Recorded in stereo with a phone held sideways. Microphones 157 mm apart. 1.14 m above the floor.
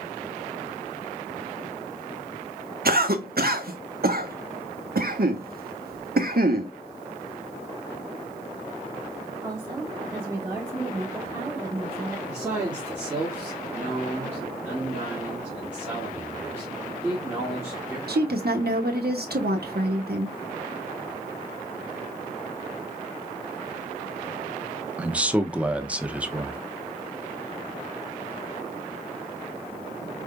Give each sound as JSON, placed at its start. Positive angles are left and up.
{"t": 2.9, "sound": "a cough", "side_deg": -70, "distance_m": 1.2}
{"t": 9.4, "sound": "a woman speaking", "side_deg": -15, "distance_m": 1.7}
{"t": 12.3, "sound": "a man speaking", "side_deg": -10, "distance_m": 2.0}
{"t": 18.1, "sound": "a woman speaking", "side_deg": -85, "distance_m": 1.3}
{"t": 25.0, "sound": "a man speaking", "side_deg": -10, "distance_m": 0.7}